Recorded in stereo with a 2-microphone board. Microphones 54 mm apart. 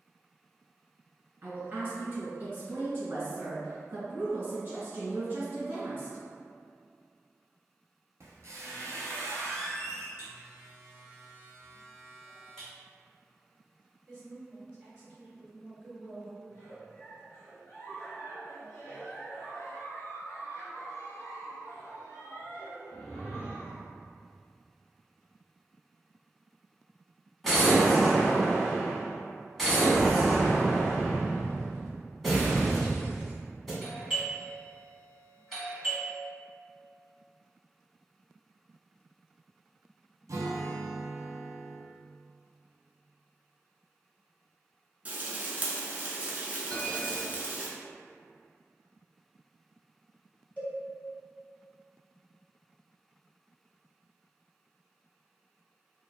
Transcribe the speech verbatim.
I will ask you to explain to us, sir, the brutal suggestion you have just advanced. This movement was executed with more goodwill.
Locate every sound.
1.4 s a woman speaking: 35° right (ahead or behind), 1.6 m
8.2 s a squeak: 65° right (ahead or behind), 0.8 m
10.2 s a buzzer: 5° left (ahead or behind), 1.3 m
14.1 s a woman speaking: 10° left (ahead or behind), 1.9 m
16.5 s a giggle: 55° left (ahead or behind), 1.1 m
22.9 s a whoosh: 10° left (ahead or behind), 0.6 m
27.4 s an explosion: centre (ahead or behind), 0.9 m
33.8 s a doorbell: centre (ahead or behind), 1.6 m
40.3 s a guitar: 80° right, 0.8 m
45.0 s frying: 30° right (ahead or behind), 0.5 m
46.7 s a bell: 10° left (ahead or behind), 1.1 m
50.6 s a cowbell: 25° left (ahead or behind), 1.9 m